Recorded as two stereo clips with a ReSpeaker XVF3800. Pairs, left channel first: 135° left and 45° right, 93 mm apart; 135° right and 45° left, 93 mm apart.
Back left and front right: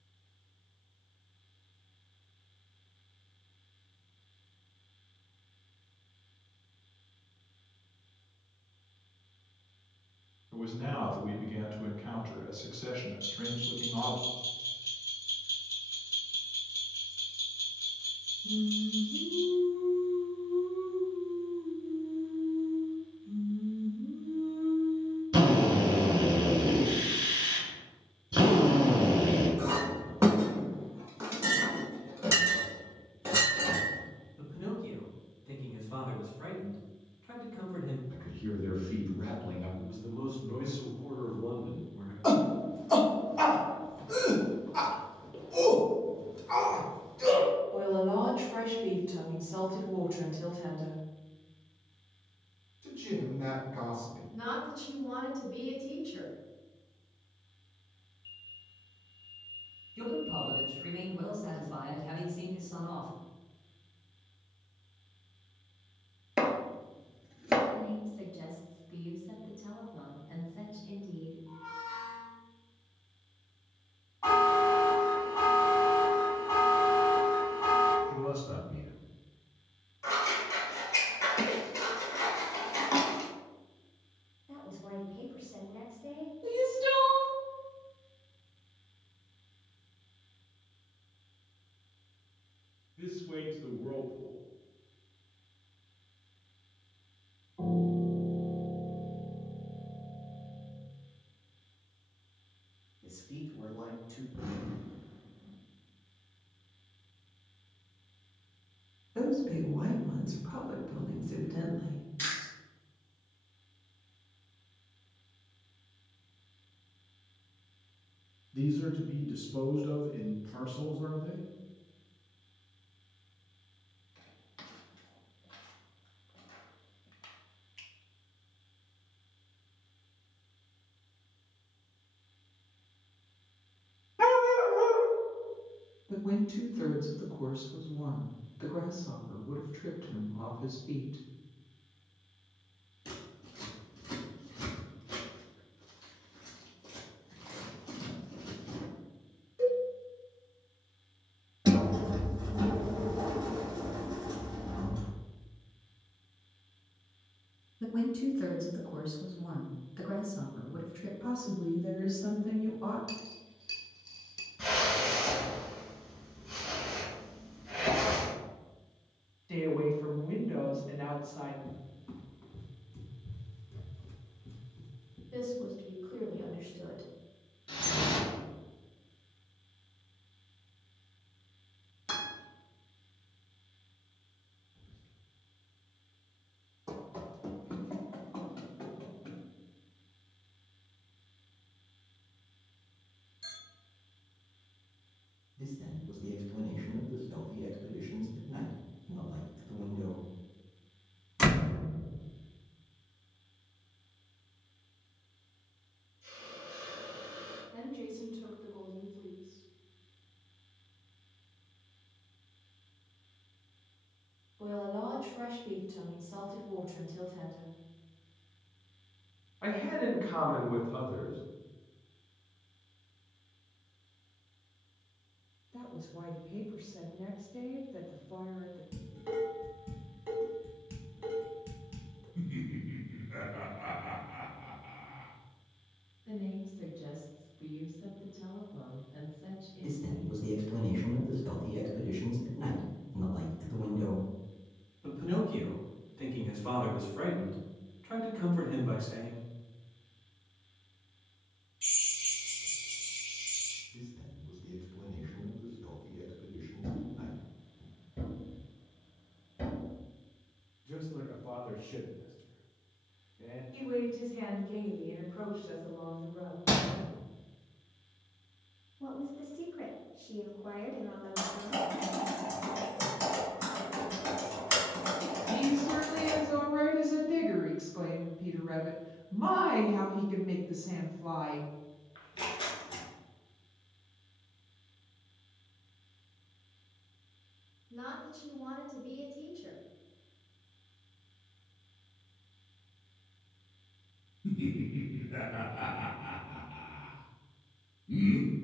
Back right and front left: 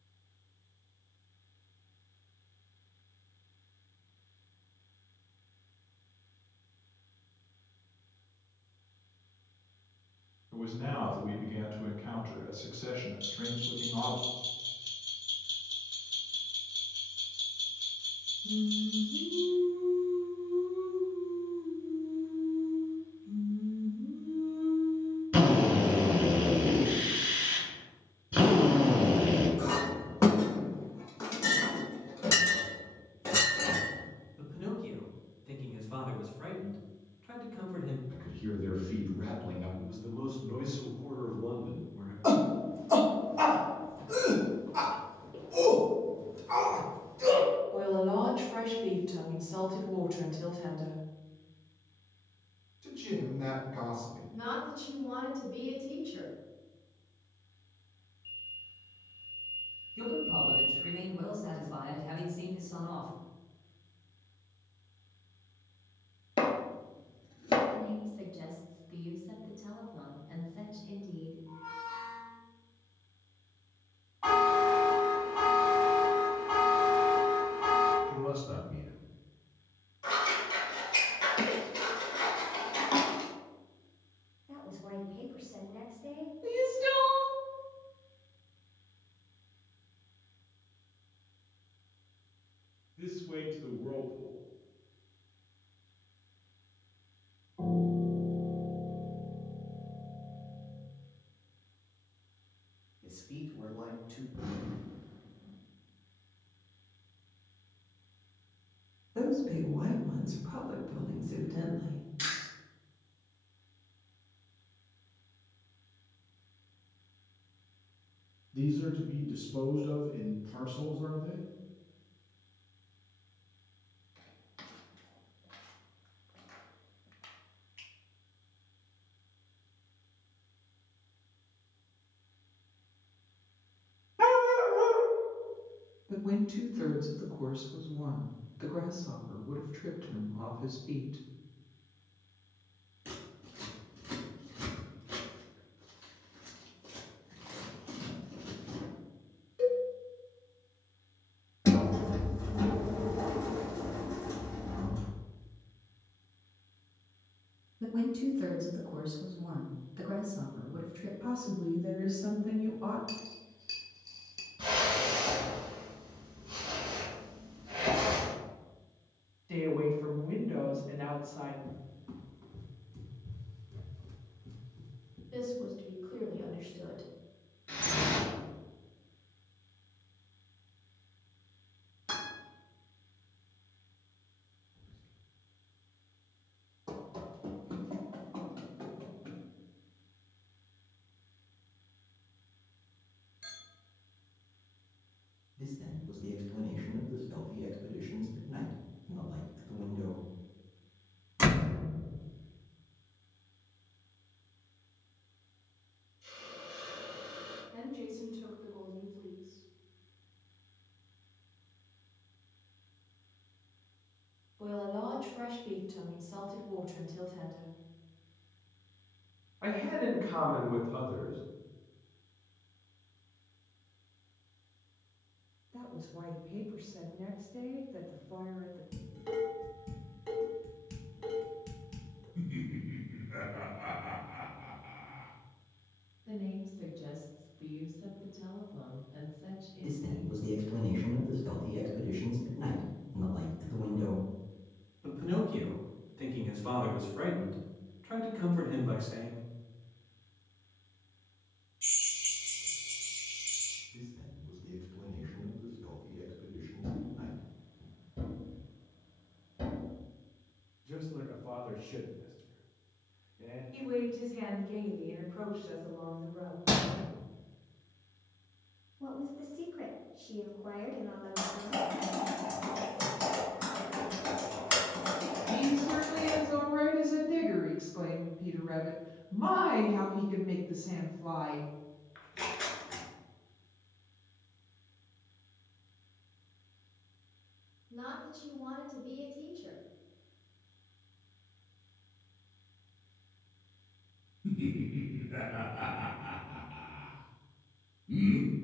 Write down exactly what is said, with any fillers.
It was now that we began to encounter a succession of strange-looking objects. But Pinocchio, thinking his father was frightened, tried to comfort him. I could hear their feet rattling out. It was the most noisome quarter of London. Where... Boil a large fresh beef tongue in salted water until tender. To Jim, that cost me. Not that you wanted to be a teacher. Gilbert Pavlovich remained well satisfied at having seen his son off. The name suggests the use of the telephone, and such indeed. You must not mean it. That was why the paper said next day. You stole! This way to the whirlpool. His feet were like two... Those big white ones are public buildings, evidently. These are to be disposed of in parcels, are they? But when two-thirds of the course was won, the grasshopper would have tripped him off his feet. But when two-thirds of the course was won, the grasshopper would have tripped. Possibly there is something you ought... Stay away from windows and outside. This was to be clearly understood. This, then, was the explanation of the stealthy expeditions at night, and the light at the window. Then Jason took the golden fleece. Boil a large fresh beef tongue in salted water until tender. I had in common with others. That was why the paper said next day that the fire at the... The name suggests the use of the telephone, and such... This, then, was the explanation of the stealthy expeditions at night, and the light at the window. But Pinocchio, thinking his father was frightened, tried to comfort him by saying... This, then, was the explanation of the stealthy expeditions at night. Just like a father should, mister. And he waved his hand gaily and approached us along the road. What was the secret? She inquired in all undertones. He certainly is all right as a digger, exclaimed Peter Rabbit. My, how he can make the sand fly! Not that you wanted to be a teacher. Hmm?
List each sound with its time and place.
10.5 s a man speaking: 120° right, 1.0 m
13.2 s a bell: 85° left, 0.5 m
18.4 s singing: 5° right, 1.7 m
25.3 s a drill: 25° right, 0.8 m
29.6 s a clink: 90° right, 0.8 m
34.4 s a man speaking: 140° left, 1.5 m
38.1 s a man speaking: 115° left, 1.6 m
39.8 s a man speaking: 125° left, 1.8 m
42.2 s a shout: 55° left, 1.1 m
47.7 s a woman speaking: 30° right, 1.1 m
52.8 s a man speaking: 35° right, 1.2 m
54.3 s a woman speaking: 145° right, 1.7 m
58.2 s an explosion: straight behind, 0.6 m
60.0 s a man speaking: 145° right, 1.6 m
66.4 s chopping: 130° right, 0.6 m
67.7 s a woman speaking: 170° left, 1.0 m
71.5 s a squeak: 125° right, 1.3 m
74.2 s a buzzer: 120° left, 1.3 m
78.0 s a man speaking: 100° left, 1.3 m
80.0 s scissors: 170° right, 0.7 m
84.5 s a woman speaking: 100° left, 1.5 m
86.4 s crying: 30° right, 0.6 m
93.0 s a man speaking: 165° right, 1.3 m
97.6 s a piano: 155° left, 1.1 m
103.0 s a man speaking: 165° left, 1.3 m
104.3 s an explosion: 10° left, 0.6 m
109.2 s a woman speaking: 70° left, 1.6 m
112.2 s chewing: 95° left, 1.1 m
118.5 s a man speaking: 130° right, 1.6 m
124.2 s footsteps: 90° left, 1.7 m; by 127.4 s straight behind, 0.6 m
127.8 s a finger snap: 45° left, 0.8 m
134.2 s a dog barking: 90° left, 1.6 m
136.1 s a woman speaking: 115° left, 1.1 m
143.1 s scissors: 105° left, 1.1 m
149.6 s a cowbell: 20° right, 0.9 m
151.7 s a sliding door: 85° right, 0.8 m
157.8 s a woman speaking: 65° left, 1.7 m
161.2 s a woman speaking: 100° left, 1.9 m
163.1 s a dropped coin: 90° left, 0.5 m
164.6 s a whoosh: 50° left, 0.9 m
169.5 s a woman speaking: 65° left, 1.0 m
171.7 s a cupboard door: 85° left, 0.5 m
175.3 s a woman speaking: 50° right, 1.5 m
177.7 s dripping: 155° left, 0.6 m
182.1 s a guitar: 80° left, 1.8 m
184.7 s whispering: straight behind, 1.0 m
186.9 s running footsteps: 5° left, 0.5 m; by 189.4 s 95° left, 1.5 m
193.4 s a clink: 25° right, 0.9 m
195.6 s a man speaking: 50° right, 1.4 m
201.4 s a door slam: 55° left, 1.1 m
206.2 s a hiss: 50° right, 1.2 m
207.7 s a woman speaking: 80° left, 1.3 m
214.6 s a woman speaking: 50° right, 1.1 m
219.6 s a man speaking: 75° left, 1.2 m
225.7 s a woman speaking: 105° left, 1.7 m
228.9 s dishes clattering: 65° right, 0.7 m
232.3 s laughter: 5° left, 1.2 m
236.2 s a woman speaking: 90° left, 1.3 m
239.8 s a man speaking: 140° right, 1.8 m
245.0 s a man speaking: 85° left, 1.7 m
251.8 s a drill: 120° right, 1.7 m
253.9 s a man speaking: 135° right, 1.8 m
256.8 s a thud: 70° left, 1.2 m
260.9 s a man speaking: 100° left, 1.0 m
263.7 s a woman speaking: 125° left, 1.5 m
266.7 s crumpling: 90° left, 1.0 m
269.0 s a woman speaking: 120° left, 1.0 m
271.4 s typing on a keyboard: 20° right, 1.7 m
275.5 s a woman speaking: 120° right, 1.0 m
282.1 s tearing paper: 140° left, 0.7 m
287.9 s a woman speaking: 55° left, 1.4 m
294.4 s laughter: 125° left, 2.0 m